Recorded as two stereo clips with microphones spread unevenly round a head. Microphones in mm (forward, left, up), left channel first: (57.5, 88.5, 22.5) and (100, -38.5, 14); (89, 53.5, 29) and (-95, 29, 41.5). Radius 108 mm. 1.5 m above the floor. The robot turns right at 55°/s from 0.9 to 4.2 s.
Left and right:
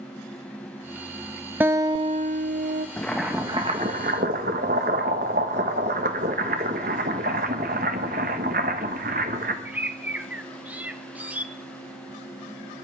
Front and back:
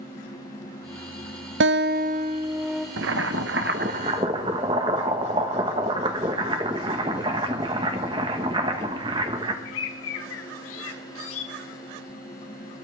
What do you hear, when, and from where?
1.6 s a guitar: 150° right, 0.5 m; by 2.9 s 80° right, 0.5 m
3.0 s boiling: 175° right, 1.0 m; by 9.6 s 105° right, 1.0 m
9.7 s a bird: 10° left, 1.4 m